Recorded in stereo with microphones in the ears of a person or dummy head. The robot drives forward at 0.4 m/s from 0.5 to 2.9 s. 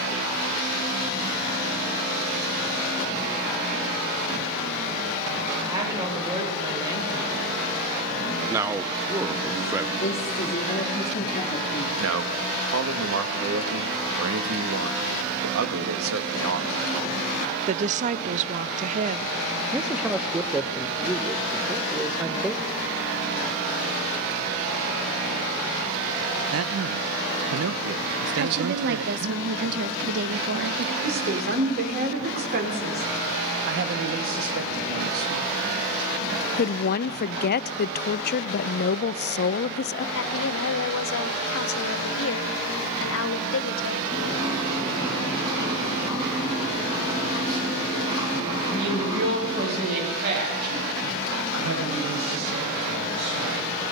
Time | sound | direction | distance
5.6 | a woman speaking | 25° right (ahead or behind) | 5 m
8.5 | a man speaking | 10° right (ahead or behind) | 0.7 m
10.0 | a woman speaking | 40° left (ahead or behind) | 3.5 m
12.0 | a man speaking | 70° right (ahead or behind) | 1.7 m
17.7 | a woman speaking | 45° right (ahead or behind) | 0.6 m
19.7 | a man speaking | centre (ahead or behind) | 0.7 m
26.5 | a man speaking | 75° right (ahead or behind) | 0.9 m
28.4 | a woman speaking | 60° right (ahead or behind) | 1.2 m
31.0 | a woman speaking | 45° right (ahead or behind) | 3.5 m
33.7 | a man speaking | 65° right (ahead or behind) | 1.3 m
36.6 | a woman speaking | 50° left (ahead or behind) | 0.5 m
40.1 | a woman speaking | 70° left (ahead or behind) | 0.8 m
44.1 | writing | 25° right (ahead or behind) | 6.5 m
48.7 | a woman speaking | 55° right (ahead or behind) | 9 m
51.5 | a man speaking | 85° right | 5.5 m